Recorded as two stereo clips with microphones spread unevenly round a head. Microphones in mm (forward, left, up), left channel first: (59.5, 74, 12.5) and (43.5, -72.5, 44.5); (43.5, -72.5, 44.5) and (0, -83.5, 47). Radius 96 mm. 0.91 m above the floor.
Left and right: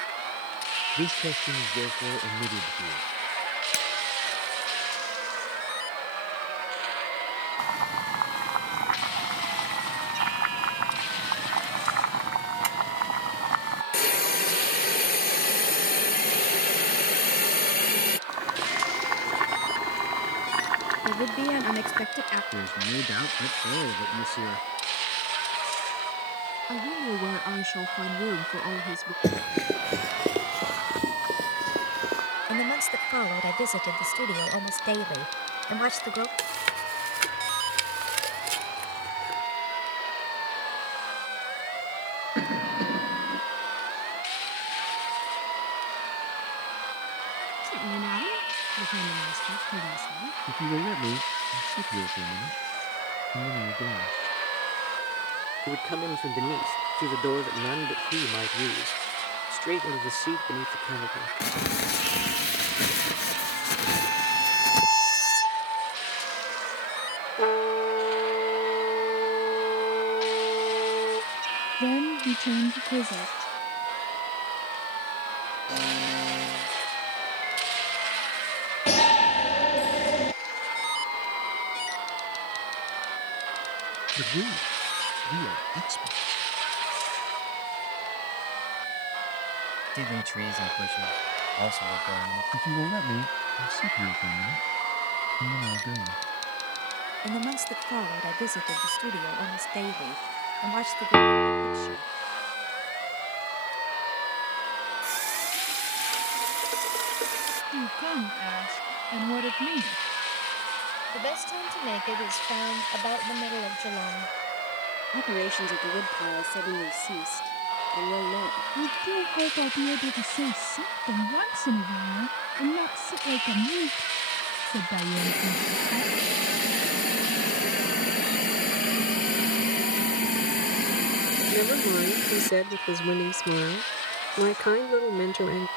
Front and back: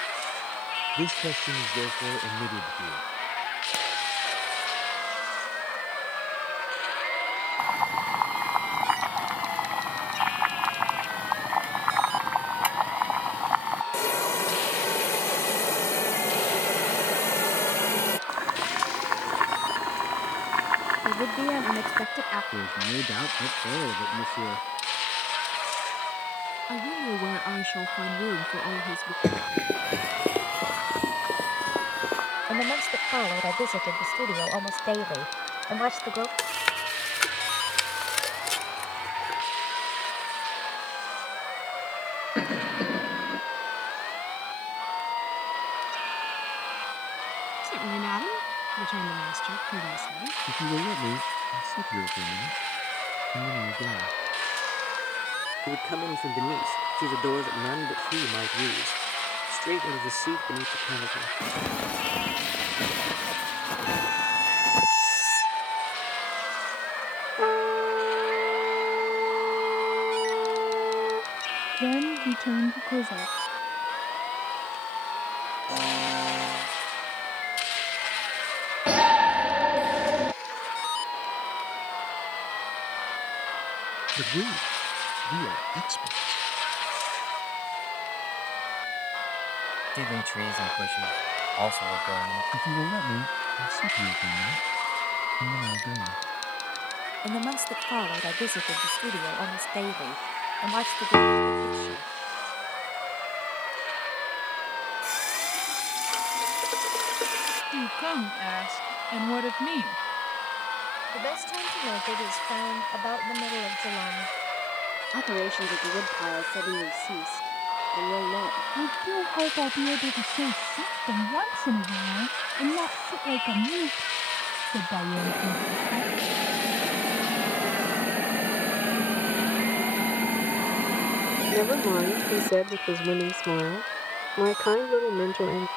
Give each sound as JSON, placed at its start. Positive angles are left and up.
{"t": 1.0, "sound": "a man speaking", "azimuth_deg": -150}
{"t": 3.7, "sound": "breaking glass", "azimuth_deg": 80}
{"t": 7.6, "sound": "boiling", "azimuth_deg": -115}
{"t": 13.9, "sound": "a hiss", "azimuth_deg": 55}
{"t": 18.3, "sound": "boiling", "azimuth_deg": -165}
{"t": 21.1, "sound": "a woman speaking", "azimuth_deg": 110}
{"t": 22.5, "sound": "a man speaking", "azimuth_deg": 80}
{"t": 26.7, "sound": "a woman speaking", "azimuth_deg": -25}
{"t": 29.2, "sound": "running footsteps", "azimuth_deg": 150}
{"t": 32.5, "sound": "a woman speaking", "azimuth_deg": 110}
{"t": 36.4, "sound": "chewing", "azimuth_deg": -65}
{"t": 42.4, "sound": "a cough", "azimuth_deg": -100}
{"t": 47.6, "sound": "a woman speaking", "azimuth_deg": -90}
{"t": 50.5, "sound": "a man speaking", "azimuth_deg": -170}
{"t": 55.7, "sound": "a man speaking", "azimuth_deg": 180}
{"t": 61.4, "sound": "crumpling", "azimuth_deg": 80}
{"t": 63.9, "sound": "a violin", "azimuth_deg": 15}
{"t": 67.4, "sound": "a trumpet", "azimuth_deg": 145}
{"t": 71.8, "sound": "a woman speaking", "azimuth_deg": 120}
{"t": 75.7, "sound": "a buzzer", "azimuth_deg": -150}
{"t": 78.9, "sound": "a shout", "azimuth_deg": 125}
{"t": 84.2, "sound": "a man speaking", "azimuth_deg": -100}
{"t": 90.0, "sound": "a man speaking", "azimuth_deg": -135}
{"t": 92.5, "sound": "a man speaking", "azimuth_deg": 0}
{"t": 97.2, "sound": "a woman speaking", "azimuth_deg": -130}
{"t": 101.1, "sound": "a piano", "azimuth_deg": 0}
{"t": 105.0, "sound": "a running tap", "azimuth_deg": -95}
{"t": 107.7, "sound": "a woman speaking", "azimuth_deg": -80}
{"t": 111.1, "sound": "a woman speaking", "azimuth_deg": 40}
{"t": 115.1, "sound": "a woman speaking", "azimuth_deg": 115}
{"t": 118.7, "sound": "a woman speaking", "azimuth_deg": 125}
{"t": 125.2, "sound": "a hiss", "azimuth_deg": 125}
{"t": 131.5, "sound": "a woman speaking", "azimuth_deg": 85}